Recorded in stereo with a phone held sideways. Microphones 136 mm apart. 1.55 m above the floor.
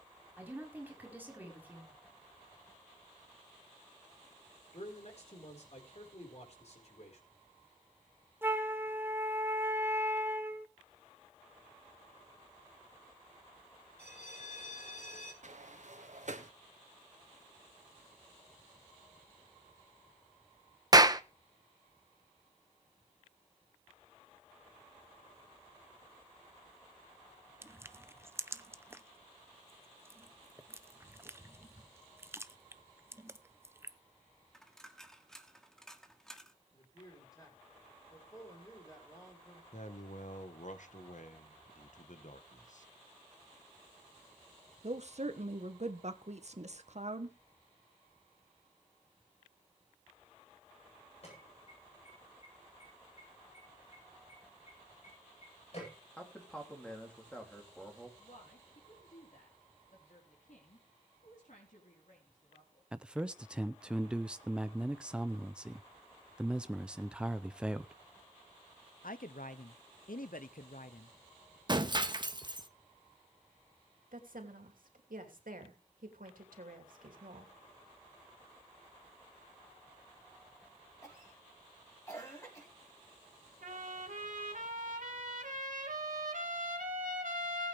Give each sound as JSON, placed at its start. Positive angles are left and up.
{"t": 0.4, "sound": "a woman speaking", "side_deg": -15, "distance_m": 4.5}
{"t": 4.7, "sound": "a man speaking", "side_deg": 55, "distance_m": 4.5}
{"t": 8.4, "sound": "a flute", "side_deg": -15, "distance_m": 0.9}
{"t": 14.0, "sound": "a bell", "side_deg": 65, "distance_m": 3.5}
{"t": 15.4, "sound": "a sliding door", "side_deg": -60, "distance_m": 1.2}
{"t": 20.9, "sound": "a clap", "side_deg": -30, "distance_m": 0.8}
{"t": 27.6, "sound": "crushing", "side_deg": -20, "distance_m": 0.7}
{"t": 34.5, "sound": "a dropped coin", "side_deg": 5, "distance_m": 1.2}
{"t": 36.7, "sound": "a man speaking", "side_deg": 25, "distance_m": 4.5}
{"t": 39.7, "sound": "a man speaking", "side_deg": 65, "distance_m": 1.3}
{"t": 44.8, "sound": "a woman speaking", "side_deg": -55, "distance_m": 1.3}
{"t": 51.2, "sound": "an alarm", "side_deg": 50, "distance_m": 9.5}
{"t": 56.2, "sound": "a man speaking", "side_deg": 10, "distance_m": 3.0}
{"t": 58.2, "sound": "a woman speaking", "side_deg": 70, "distance_m": 4.0}
{"t": 62.9, "sound": "a man speaking", "side_deg": -5, "distance_m": 0.5}
{"t": 69.0, "sound": "a man speaking", "side_deg": 80, "distance_m": 0.7}
{"t": 71.7, "sound": "breaking glass", "side_deg": -30, "distance_m": 0.9}
{"t": 74.1, "sound": "a woman speaking", "side_deg": -85, "distance_m": 3.0}
{"t": 81.0, "sound": "a cough", "side_deg": 25, "distance_m": 4.0}
{"t": 83.6, "sound": "a trumpet", "side_deg": -70, "distance_m": 2.5}